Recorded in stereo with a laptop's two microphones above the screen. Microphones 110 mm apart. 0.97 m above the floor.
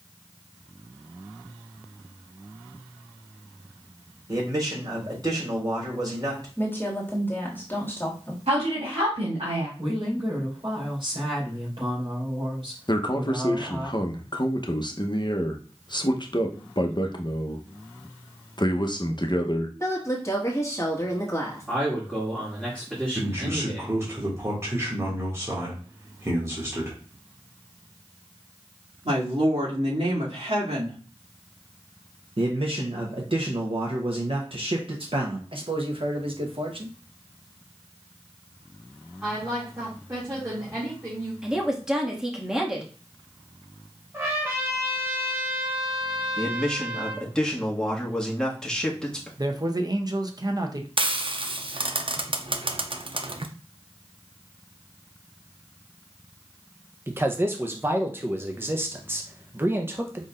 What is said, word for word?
The admission of additional water was enough. Mitya, let them dance. Don't stop them. How did it happen? I asked. We lingered a while sadly upon our oars. Their conversation hung comatose in the air, switched up by Bechamel. They listened together. Philip looked over his shoulder in the glass. I would go on an expedition. Didn't you sit close to the partition on your side? He insisted. My lord, in the name of heaven. The admission of additional water was enough to shift its balance. I suppose you've heard of his good fortune? I like that better than anything you... And it was done as he commanded. The admission of additional water was enough to shift its... Therefore the angels cannot... E because this was vital to his existence, Brian took the...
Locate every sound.
4.3 s a man speaking: 35° right (ahead or behind), 3.5 m
6.6 s a woman speaking: 20° left (ahead or behind), 2 m
8.5 s a woman speaking: 85° right, 2.5 m
9.8 s a woman speaking: 50° right (ahead or behind), 3 m
12.9 s a man speaking: 45° left (ahead or behind), 0.8 m
19.8 s a woman speaking: 30° left (ahead or behind), 1.7 m
21.7 s a man speaking: 10° right (ahead or behind), 2 m
23.1 s a man speaking: 25° right (ahead or behind), 2 m
29.1 s a woman speaking: 65° right (ahead or behind), 2.5 m
32.4 s a man speaking: 60° right (ahead or behind), 0.8 m
35.5 s a man speaking: 55° right (ahead or behind), 1.1 m
39.2 s a woman speaking: 25° right (ahead or behind), 2.5 m
41.4 s a woman speaking: 5° right (ahead or behind), 1.7 m
44.1 s a trumpet: 20° right (ahead or behind), 2.5 m
46.4 s a man speaking: 5° left (ahead or behind), 1.7 m
49.4 s a man speaking: 35° right (ahead or behind), 0.6 m
51.0 s frying: 50° right (ahead or behind), 0.6 m
57.1 s a man speaking: 20° right (ahead or behind), 0.7 m